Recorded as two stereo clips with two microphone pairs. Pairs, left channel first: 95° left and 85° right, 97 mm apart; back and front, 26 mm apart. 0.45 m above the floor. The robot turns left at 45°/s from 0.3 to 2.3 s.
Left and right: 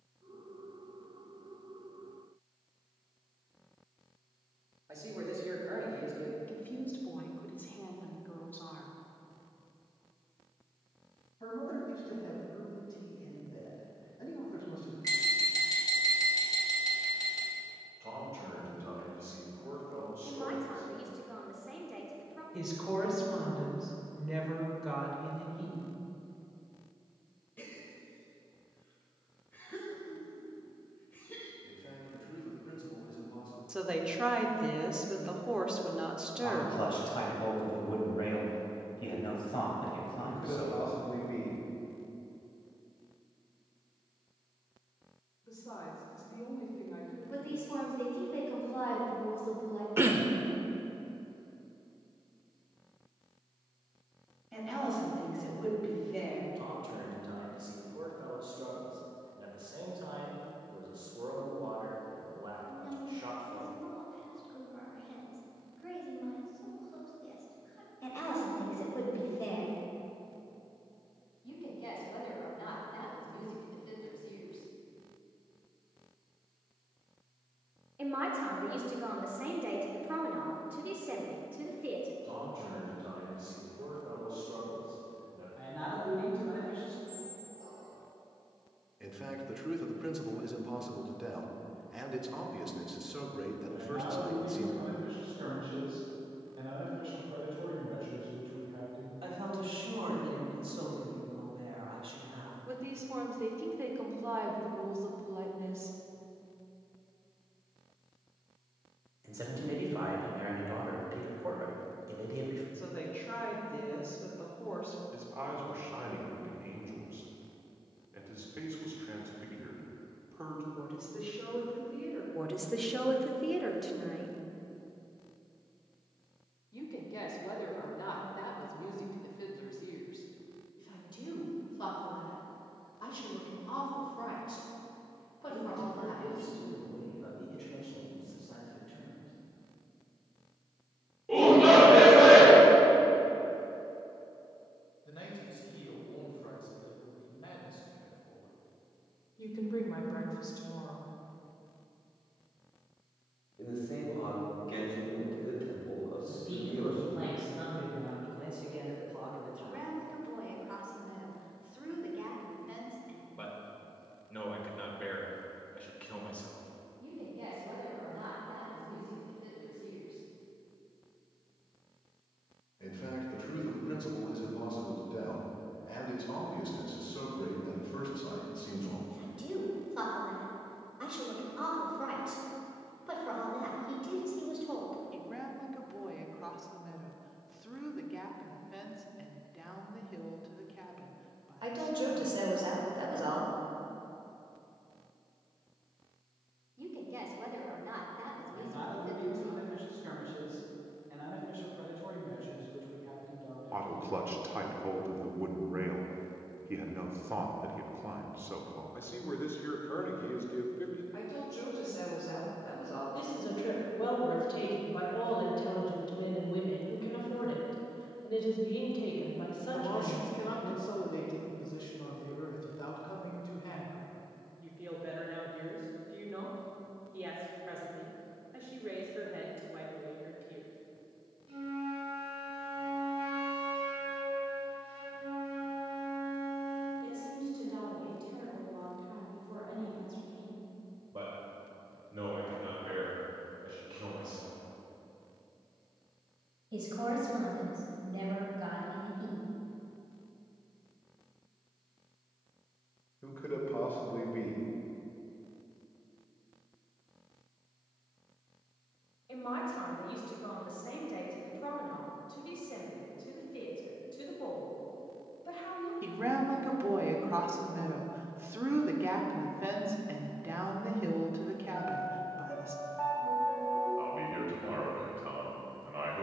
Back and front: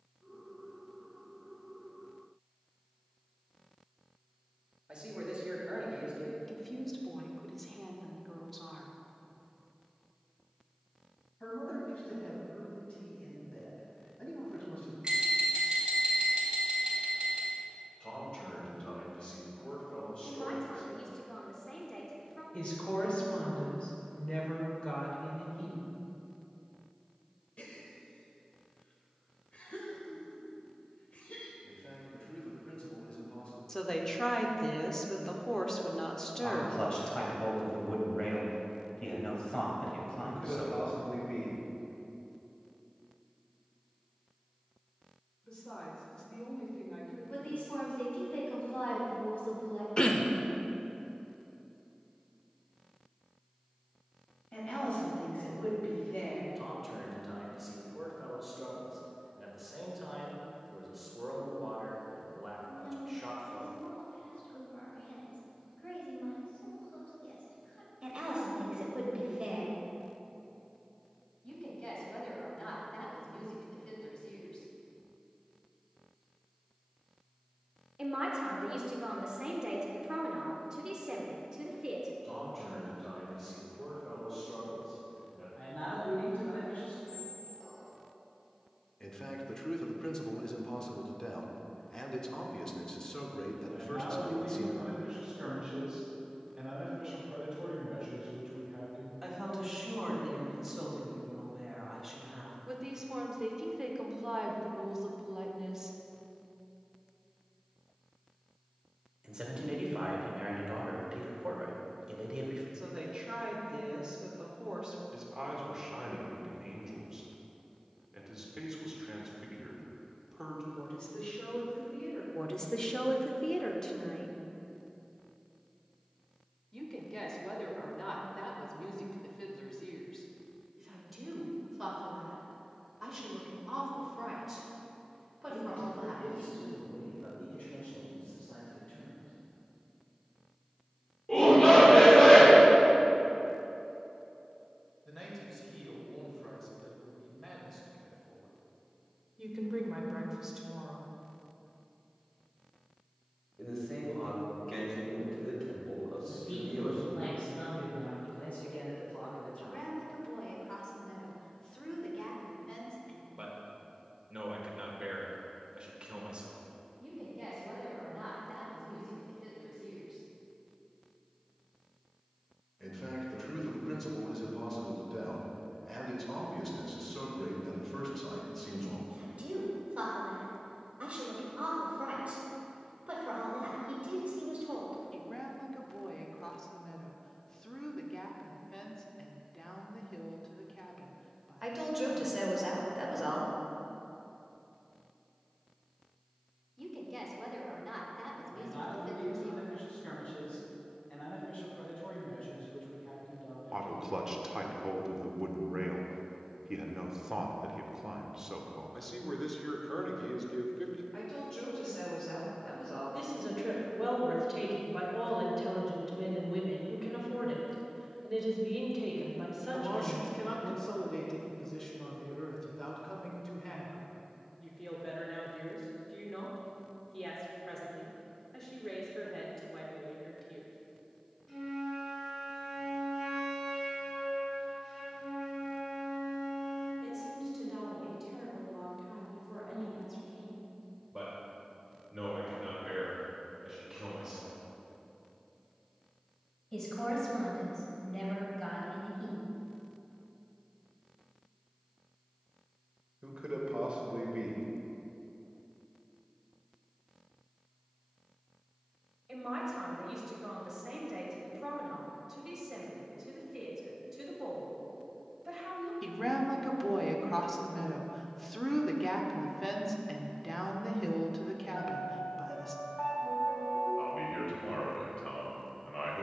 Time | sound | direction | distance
4.9 | a man speaking | 35° right | 1.2 m
6.4 | a woman speaking | 110° left | 0.8 m
11.4 | a man speaking | 140° left | 2.5 m
15.0 | tapping | 50° left | 2.5 m
18.0 | a man speaking | 140° right | 2.5 m
20.3 | a man speaking | 170° right | 0.7 m
22.5 | a woman speaking | 165° right | 1.7 m
27.6 | a gasp | 165° left | 1.0 m
31.6 | a man speaking | 135° left | 2.5 m
33.7 | a woman speaking | 150° right | 0.7 m
36.4 | a man speaking | 120° left | 1.9 m
40.2 | a man speaking | 135° left | 2.5 m
45.4 | a woman speaking | 130° left | 1.4 m
47.3 | a woman speaking | 160° left | 2.5 m
50.0 | throat clearing | 140° right | 0.5 m
54.5 | a woman speaking | 170° right | 2.5 m
56.5 | a man speaking | 90° right | 1.3 m
62.7 | a woman speaking | 175° right | 3 m
68.0 | a woman speaking | 40° left | 1.9 m
71.4 | a woman speaking | 125° left | 2 m
78.0 | a man speaking | 30° right | 0.8 m
82.2 | a man speaking | 110° right | 1.7 m
85.6 | a man speaking | 170° left | 2.5 m
87.1 | a squeak | 120° right | 1.7 m
89.0 | a man speaking | 165° right | 0.8 m
93.7 | a man speaking | 80° right | 1.7 m
99.2 | a woman speaking | 95° right | 1.9 m
102.7 | a woman speaking | 50° right | 0.8 m
109.2 | a man speaking | 40° right | 1.6 m
112.7 | a woman speaking | 40° left | 0.8 m
115.1 | a man speaking | 50° right | 1.2 m
120.7 | a woman speaking | 160° right | 1.7 m
122.3 | a woman speaking | 175° right | 0.7 m
126.7 | a woman speaking | 120° left | 1.2 m
130.8 | a woman speaking | 80° left | 1.7 m
135.5 | a man speaking | 175° right | 3 m
141.3 | a shout | 170° right | 1.2 m
145.1 | a man speaking | 100° left | 2 m
149.4 | a woman speaking | 65° left | 1.2 m
153.6 | a man speaking | 110° left | 2.5 m
156.3 | a man speaking | 165° right | 2.5 m
158.2 | a man speaking | 160° right | 3 m
159.6 | a woman speaking | 150° right | 1.7 m
163.3 | a man speaking | 25° left | 1.3 m
167.0 | a woman speaking | 100° right | 1.8 m
172.8 | a man speaking | 100° left | 1.7 m
179.1 | a woman speaking | 10° left | 1.7 m
185.1 | a woman speaking | 170° right | 0.7 m
191.6 | a woman speaking | 85° right | 1.3 m
196.8 | a woman speaking | 100° right | 1.1 m
198.5 | a man speaking | 145° right | 3 m
203.7 | a man speaking | 50° right | 0.8 m
208.9 | a man speaking | 105° left | 0.8 m
211.1 | a woman speaking | 120° left | 1.5 m
213.1 | a woman speaking | 75° left | 1.4 m
219.7 | a man speaking | 110° left | 1.0 m
224.6 | a woman speaking | 125° right | 0.9 m
231.5 | a flute | 105° right | 2.5 m
237.0 | a woman speaking | 85° right | 2 m
241.1 | a man speaking | 80° right | 2 m
246.7 | a woman speaking | 120° right | 2 m
253.2 | a man speaking | 30° left | 1.3 m
259.3 | a man speaking | 70° left | 1.9 m
266.0 | a woman speaking | 110° right | 0.7 m
271.8 | a piano | 160° left | 2.5 m
274.0 | a man speaking | 150° right | 1.6 m